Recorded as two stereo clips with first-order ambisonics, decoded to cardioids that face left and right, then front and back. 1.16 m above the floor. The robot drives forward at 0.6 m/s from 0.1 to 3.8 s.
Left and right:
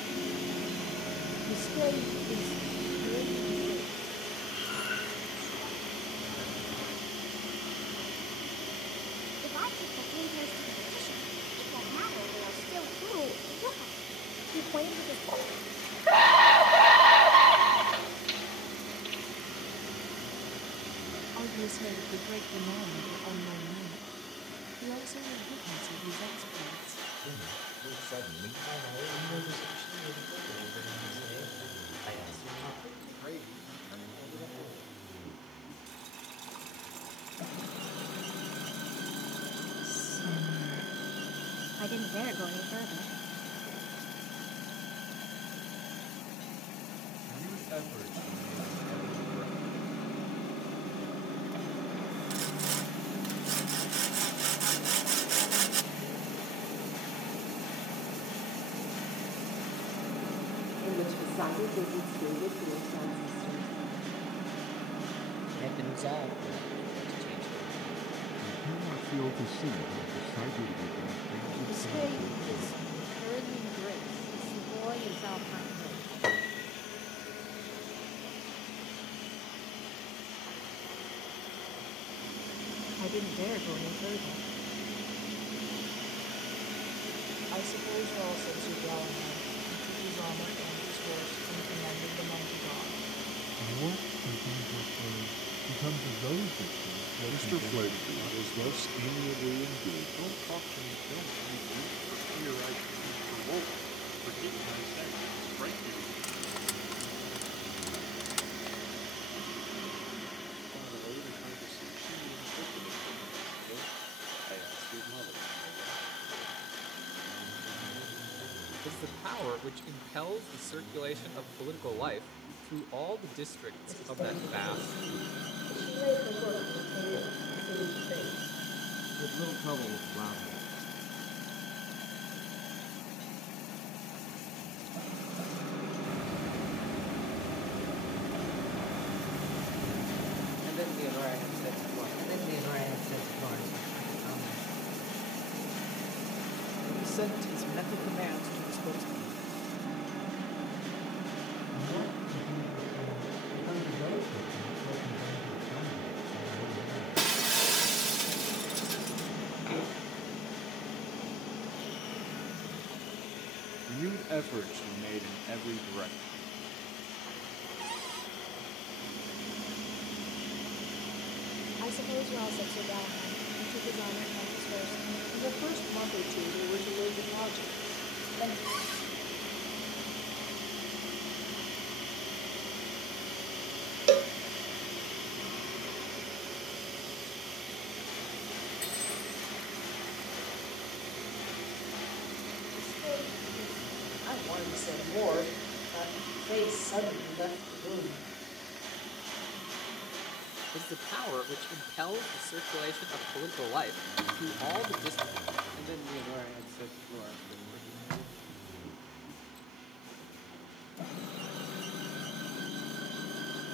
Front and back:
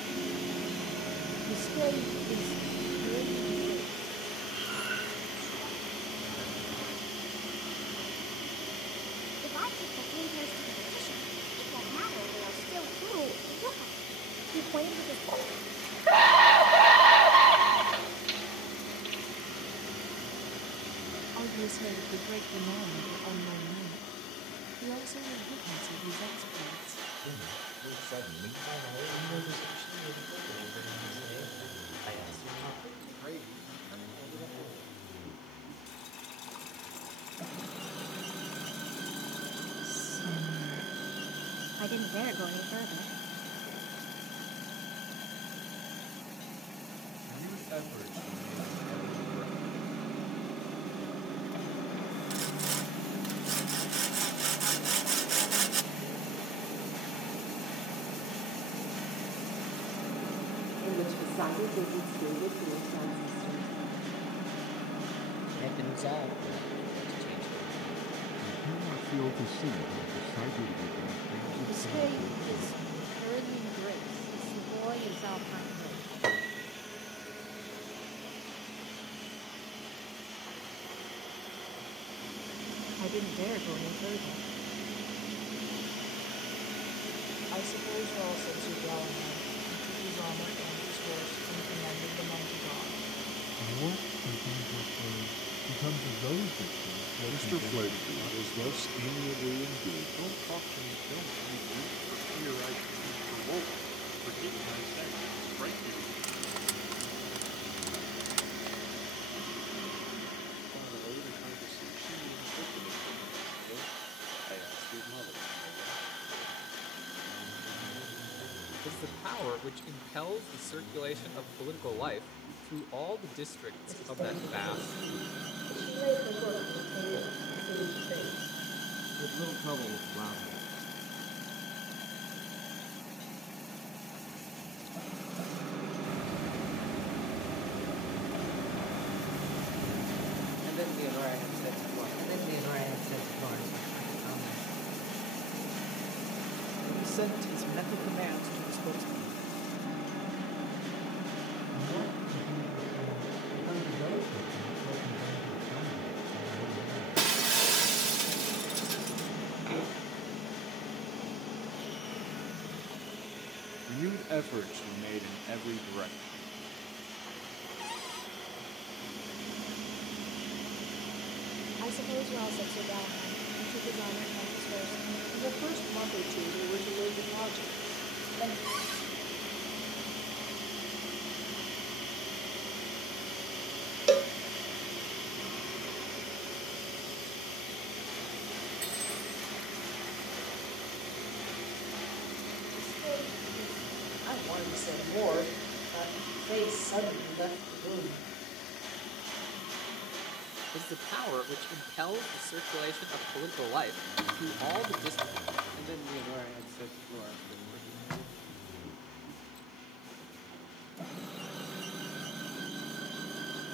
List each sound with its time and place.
1.5 s a man speaking: 125° left, 0.7 m; by 4.3 s 165° left, 1.8 m
4.4 s breathing: 130° left, 7.5 m
9.4 s a woman speaking: 105° right, 1.8 m
13.0 s a woman speaking: 135° left, 0.9 m
15.3 s a scream: 155° right, 7.5 m
21.4 s a woman speaking: 140° right, 0.8 m
27.2 s a man speaking: 160° left, 2 m
28.7 s a man speaking: 175° left, 6.5 m
32.8 s a man speaking: 145° left, 3 m
35.9 s boiling: 50° right, 1.4 m
39.8 s whispering: 115° left, 1.5 m
41.8 s a woman speaking: 160° right, 0.8 m
47.3 s a man speaking: 150° left, 3 m
52.3 s sawing: 125° right, 0.6 m
60.8 s a woman speaking: straight behind, 3.5 m
65.6 s a man speaking: 35° right, 1.6 m
68.4 s a man speaking: 15° left, 0.6 m
71.7 s a man speaking: 160° left, 0.6 m
76.2 s a piano: 155° left, 0.7 m
83.0 s a woman speaking: 145° left, 1.1 m
87.5 s a woman speaking: 60° right, 1.4 m
93.6 s a man speaking: 35° right, 0.7 m
97.3 s a man speaking: 105° right, 0.7 m
100.2 s a man speaking: 130° right, 1.7 m
106.2 s cutlery clinking: 175° left, 0.6 m
110.7 s a man speaking: 145° right, 1.8 m
118.8 s a man speaking: 60° right, 0.7 m
123.9 s a woman speaking: 155° left, 4.5 m
129.2 s a man speaking: 125° left, 1.4 m
136.0 s a hiss: 155° right, 6 m
140.7 s a man speaking: 165° right, 2.5 m
142.2 s a man speaking: 175° right, 4 m
146.9 s a man speaking: 170° left, 1.9 m
151.7 s a man speaking: 160° left, 6 m
157.2 s breaking glass: 150° right, 1.3 m
159.7 s a pop: 150° left, 5 m
163.9 s a man speaking: 150° right, 0.5 m
167.8 s a cupboard door: 90° right, 2.0 m
171.8 s a woman speaking: 130° left, 0.6 m
175.3 s a woman speaking: 130° left, 4.5 m
178.6 s a cupboard door: straight behind, 8 m
184.1 s a cowbell: 110° right, 0.5 m
188.8 s cutlery clinking: 155° left, 9.5 m
192.7 s a man speaking: 165° left, 9 m
194.2 s a woman speaking: straight behind, 8.5 m
200.7 s a man speaking: 165° left, 1.0 m
204.2 s typing on a keyboard: 130° right, 3 m
205.8 s a man speaking: 130° right, 3 m
208.1 s knocking: 95° right, 0.6 m